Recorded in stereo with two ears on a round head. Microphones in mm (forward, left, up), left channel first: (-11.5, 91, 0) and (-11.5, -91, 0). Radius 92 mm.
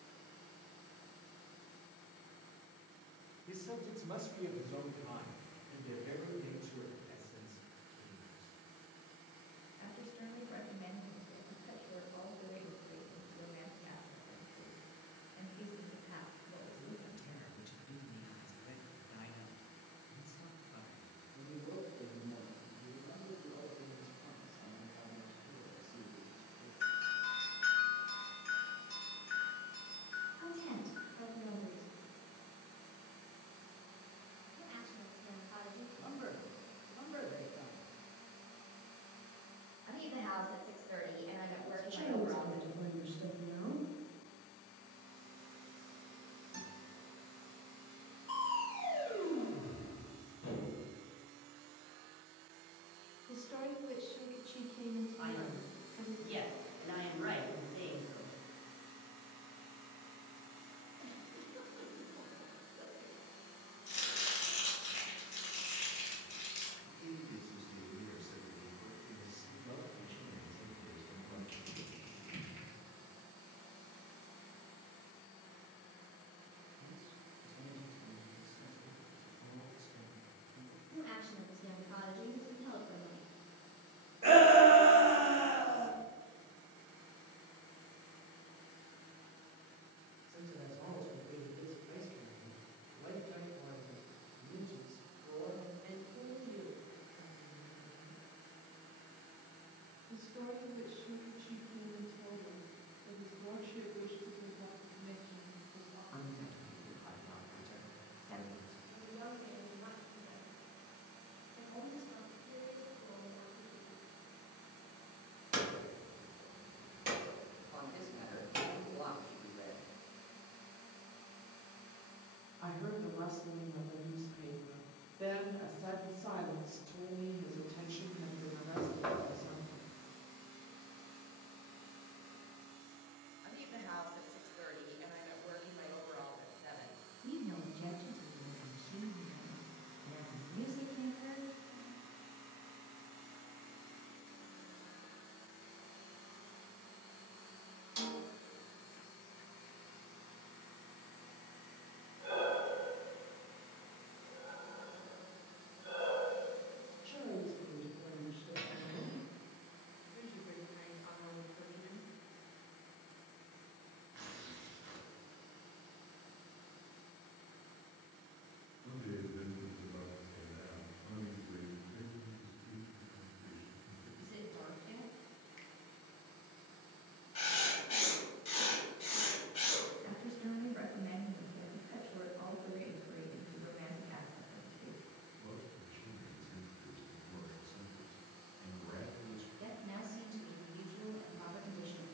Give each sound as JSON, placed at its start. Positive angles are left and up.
{"t": 3.5, "sound": "a man speaking", "side_deg": 10, "distance_m": 0.5}
{"t": 9.8, "sound": "a woman speaking", "side_deg": 35, "distance_m": 0.7}
{"t": 16.8, "sound": "a man speaking", "side_deg": 50, "distance_m": 0.6}
{"t": 21.3, "sound": "a man speaking", "side_deg": -75, "distance_m": 1.3}
{"t": 26.8, "sound": "a doorbell", "side_deg": 55, "distance_m": 0.9}
{"t": 30.4, "sound": "a woman speaking", "side_deg": -60, "distance_m": 1.7}
{"t": 34.6, "sound": "a woman speaking", "side_deg": -90, "distance_m": 1.3}
{"t": 36.0, "sound": "a man speaking", "side_deg": -90, "distance_m": 1.2}
{"t": 39.9, "sound": "a woman speaking", "side_deg": -65, "distance_m": 0.7}
{"t": 41.6, "sound": "a woman speaking", "side_deg": -60, "distance_m": 0.6}
{"t": 46.5, "sound": "a guitar", "side_deg": -45, "distance_m": 0.9}
{"t": 48.3, "sound": "crushing", "side_deg": 70, "distance_m": 0.7}
{"t": 53.3, "sound": "a woman speaking", "side_deg": 0, "distance_m": 1.0}
{"t": 55.2, "sound": "a man speaking", "side_deg": -65, "distance_m": 1.5}
{"t": 61.0, "sound": "a giggle", "side_deg": -25, "distance_m": 0.6}
{"t": 63.9, "sound": "chopping", "side_deg": 35, "distance_m": 1.0}
{"t": 66.8, "sound": "a man speaking", "side_deg": -60, "distance_m": 1.2}
{"t": 69.6, "sound": "a man speaking", "side_deg": -60, "distance_m": 1.7}
{"t": 71.5, "sound": "crushing", "side_deg": -45, "distance_m": 1.4}
{"t": 76.8, "sound": "a man speaking", "side_deg": -75, "distance_m": 0.9}
{"t": 80.9, "sound": "a woman speaking", "side_deg": -10, "distance_m": 1.5}
{"t": 84.2, "sound": "a shout", "side_deg": -35, "distance_m": 1.2}
{"t": 90.3, "sound": "a man speaking", "side_deg": -35, "distance_m": 0.9}
{"t": 95.8, "sound": "a woman speaking", "side_deg": -50, "distance_m": 0.6}
{"t": 100.1, "sound": "a woman speaking", "side_deg": -40, "distance_m": 1.2}
{"t": 106.1, "sound": "a man speaking", "side_deg": 5, "distance_m": 1.1}
{"t": 108.9, "sound": "a woman speaking", "side_deg": -80, "distance_m": 1.4}
{"t": 115.5, "sound": "hammering", "side_deg": -40, "distance_m": 1.1}
{"t": 117.6, "sound": "a man speaking", "side_deg": -20, "distance_m": 1.4}
{"t": 122.6, "sound": "a woman speaking", "side_deg": -20, "distance_m": 1.4}
{"t": 128.8, "sound": "knocking", "side_deg": 0, "distance_m": 0.6}
{"t": 133.4, "sound": "a woman speaking", "side_deg": -55, "distance_m": 0.7}
{"t": 137.2, "sound": "a woman speaking", "side_deg": -60, "distance_m": 1.1}
{"t": 141.7, "sound": "a snare drum", "side_deg": -70, "distance_m": 0.8}
{"t": 148.0, "sound": "a snare drum", "side_deg": -55, "distance_m": 1.3}
{"t": 152.2, "sound": "breathing", "side_deg": -30, "distance_m": 1.4}
{"t": 156.8, "sound": "a woman speaking", "side_deg": -30, "distance_m": 0.9}
{"t": 158.6, "sound": "cutlery clinking", "side_deg": -45, "distance_m": 0.9}
{"t": 160.1, "sound": "a woman speaking", "side_deg": 45, "distance_m": 0.6}
{"t": 164.1, "sound": "tearing paper", "side_deg": -55, "distance_m": 0.7}
{"t": 168.8, "sound": "a man speaking", "side_deg": -60, "distance_m": 1.7}
{"t": 174.2, "sound": "a woman speaking", "side_deg": -40, "distance_m": 1.7}
{"t": 175.6, "sound": "a finger snap", "side_deg": 40, "distance_m": 0.7}
{"t": 177.3, "sound": "writing", "side_deg": 25, "distance_m": 0.8}
{"t": 180.0, "sound": "a woman speaking", "side_deg": -45, "distance_m": 0.9}
{"t": 185.4, "sound": "a man speaking", "side_deg": -65, "distance_m": 1.3}
{"t": 189.6, "sound": "a woman speaking", "side_deg": -70, "distance_m": 1.4}